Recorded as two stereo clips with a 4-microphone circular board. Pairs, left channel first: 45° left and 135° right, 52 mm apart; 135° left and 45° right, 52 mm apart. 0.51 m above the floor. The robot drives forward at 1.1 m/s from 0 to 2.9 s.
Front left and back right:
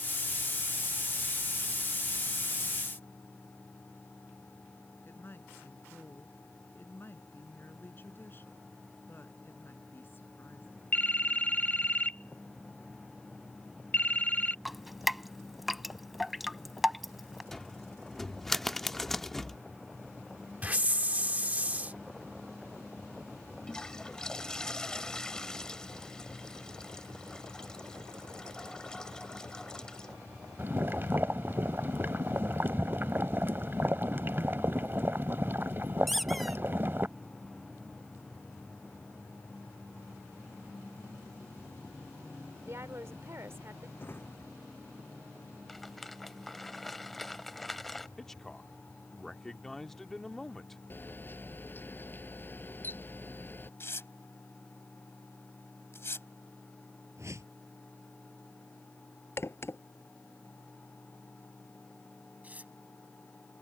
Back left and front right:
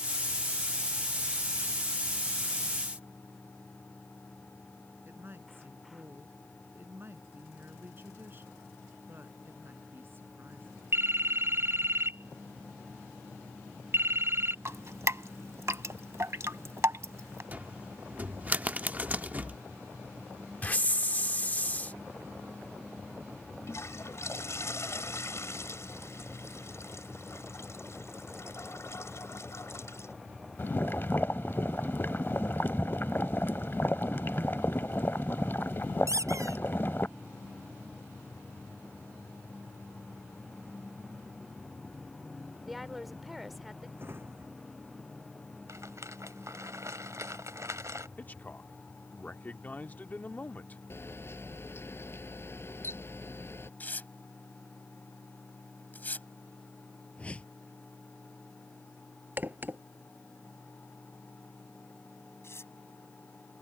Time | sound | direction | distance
5.0 | a woman speaking | straight ahead | ?
10.9 | a phone ringing | 10° right | ?
14.7 | dripping | 45° right | ?
17.5 | a cupboard door | 35° right | ?
20.6 | a hiss | straight behind | ?
23.7 | a toilet flushing | 120° left | ?
30.6 | boiling | straight behind | ?
36.1 | a squeak | 45° right | ?
42.6 | a woman speaking | 135° right | ?
44.0 | a drawer | straight ahead | ?
45.7 | a rattle | 40° right | ?
48.2 | a man speaking | 125° left | ?
50.9 | a camera shutter | 95° left | ?
53.8 | tearing paper | 80° left | ?
57.2 | a whoosh | 160° right | ?
59.4 | a crack | 5° left | ?
62.4 | tearing paper | 165° left | ?